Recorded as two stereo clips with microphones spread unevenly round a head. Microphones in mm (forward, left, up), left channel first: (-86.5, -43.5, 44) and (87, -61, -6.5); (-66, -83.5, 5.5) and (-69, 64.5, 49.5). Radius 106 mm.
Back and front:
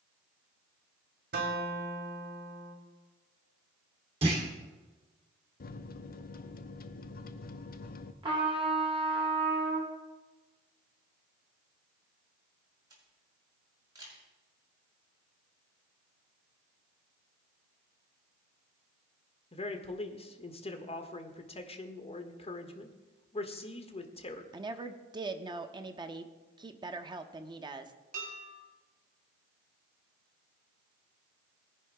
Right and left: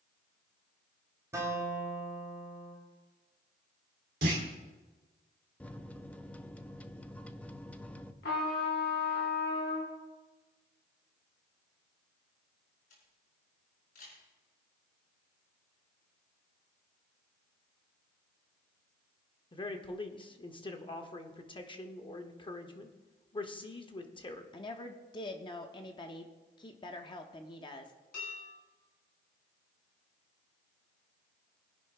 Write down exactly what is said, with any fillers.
The very police, instead of offering protection or encouragement, were seized with terror. I never did know anybody keep better health than he does.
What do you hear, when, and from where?
1.3 s a guitar: 10° left, 2.5 m
4.2 s a clunk: 55° left, 2.5 m
5.6 s a microwave: 155° right, 0.7 m
8.2 s a trumpet: 70° right, 3.5 m
12.9 s a camera shutter: 70° right, 4.5 m
19.5 s a man speaking: 125° right, 1.4 m
24.5 s a woman speaking: 50° right, 1.0 m
28.1 s dishes clattering: 40° right, 5 m